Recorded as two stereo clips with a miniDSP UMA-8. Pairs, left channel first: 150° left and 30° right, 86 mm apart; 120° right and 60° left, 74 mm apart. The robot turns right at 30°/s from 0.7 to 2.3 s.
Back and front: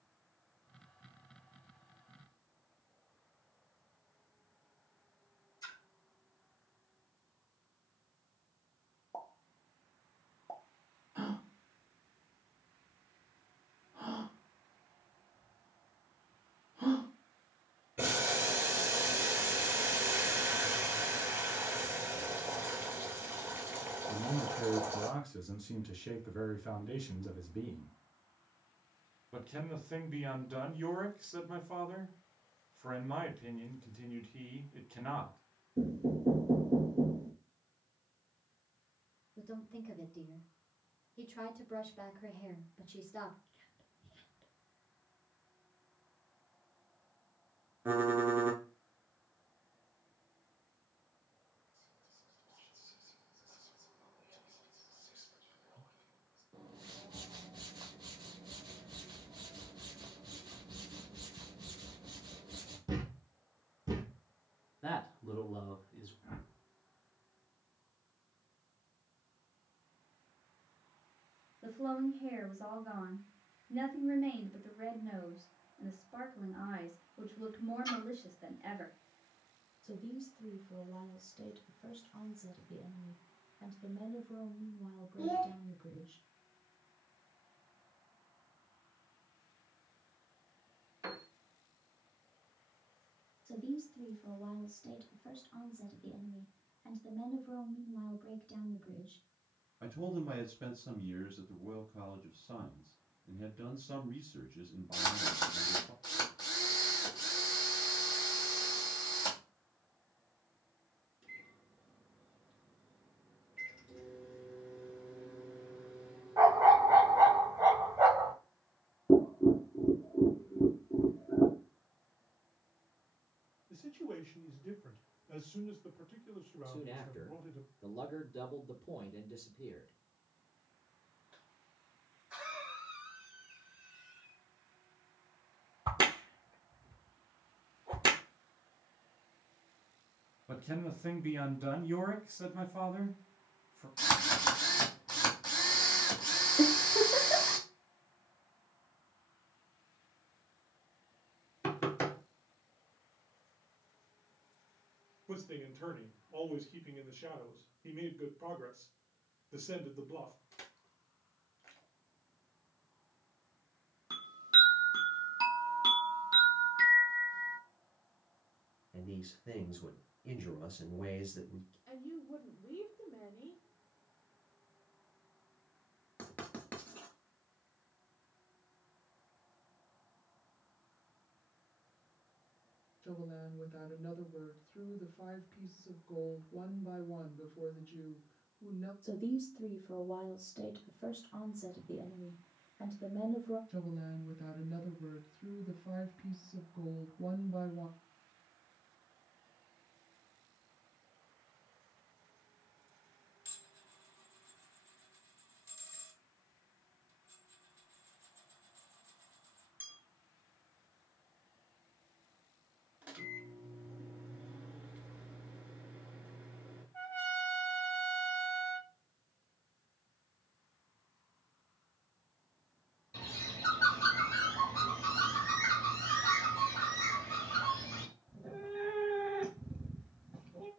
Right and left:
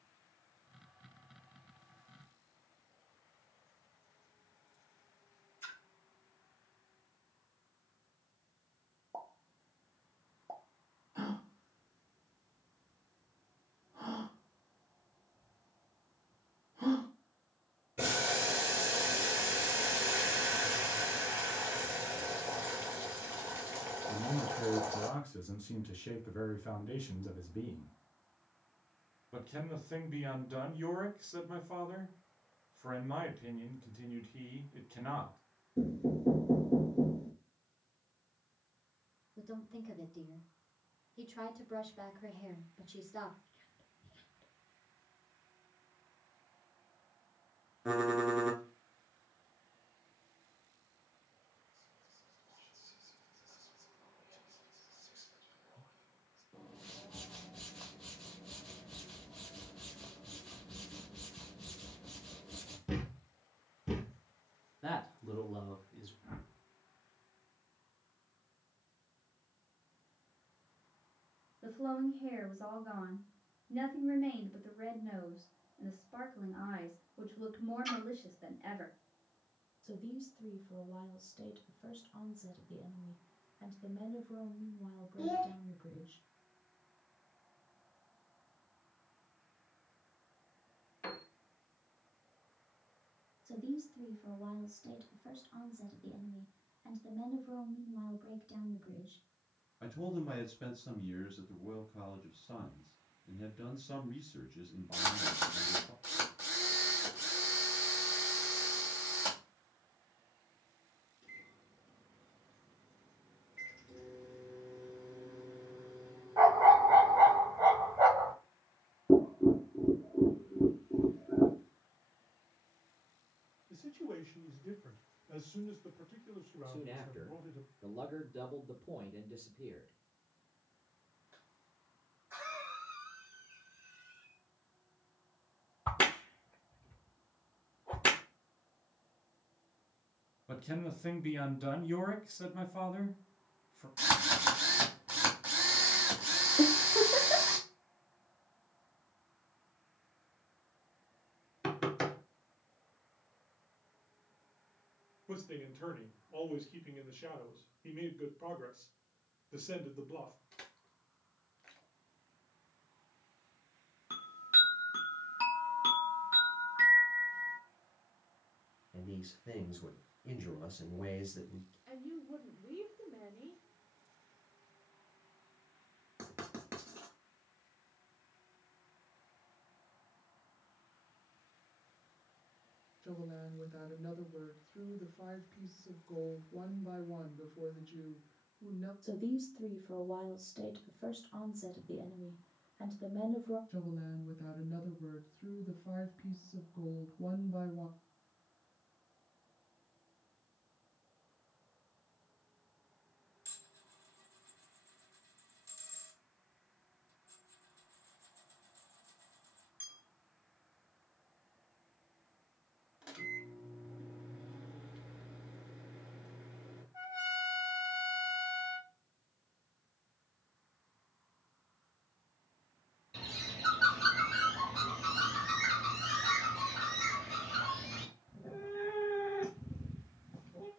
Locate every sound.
5.6 s a splash: straight behind, 1.6 m
9.1 s a pop: 105° left, 0.5 m
11.2 s a gasp: 25° left, 1.6 m
18.0 s boiling: 15° left, 2 m
24.1 s a man speaking: 130° right, 1.5 m
29.3 s a man speaking: 30° left, 1.2 m
35.8 s knocking: 55° right, 1.6 m
39.4 s a woman speaking: 155° left, 1.4 m
43.5 s whispering: 135° right, 1.1 m
47.9 s typing on a keyboard: 10° right, 0.6 m
51.7 s whispering: 20° left, 2.5 m
56.5 s a whoosh: 40° right, 0.8 m
62.9 s a thud: 25° right, 0.9 m
64.8 s a man speaking: 140° left, 1.1 m
66.2 s a whoosh: 115° left, 1.6 m
71.6 s a woman speaking: 10° left, 1.9 m
77.8 s a splash: 150° left, 0.8 m
79.8 s a woman speaking: 155° right, 1.4 m
85.2 s a child speaking: 175° left, 0.7 m
91.0 s a piano: 65° right, 0.6 m
93.5 s a woman speaking: 105° left, 1.5 m
99.8 s a man speaking: 50° right, 1.2 m
104.9 s a drill: 125° left, 1.6 m
111.2 s a microwave: 25° left, 1.5 m
116.4 s a dog barking: 20° left, 1.9 m
119.1 s tapping: 155° left, 0.6 m
123.7 s a man speaking: 80° left, 1.8 m
126.7 s a man speaking: 115° left, 2.5 m
131.3 s a cough: 35° left, 1.5 m
135.9 s a crack: 50° right, 0.5 m
140.5 s a man speaking: 45° right, 1.2 m
144.0 s a drill: 130° left, 2 m
146.6 s a giggle: 150° left, 0.9 m
151.6 s knocking: 160° left, 0.9 m
155.3 s a man speaking: 5° right, 1.4 m
160.5 s crushing: 165° left, 0.8 m
164.1 s a chime: 10° left, 0.8 m
168.9 s a man speaking: 160° right, 1.1 m
171.9 s a woman speaking: 135° left, 1.8 m
176.2 s writing: 95° left, 0.9 m
183.0 s a woman speaking: 130° left, 1.2 m
189.0 s a woman speaking: 160° left, 1.5 m
193.7 s a woman speaking: 100° right, 1.1 m
203.4 s dishes clattering: 20° left, 2 m
209.8 s a bell: 15° left, 0.7 m
213.0 s a microwave: 5° left, 0.9 m
216.9 s a trumpet: 90° left, 0.9 m
223.1 s a bird: 155° left, 2 m
228.3 s a cat meowing: 100° right, 0.8 m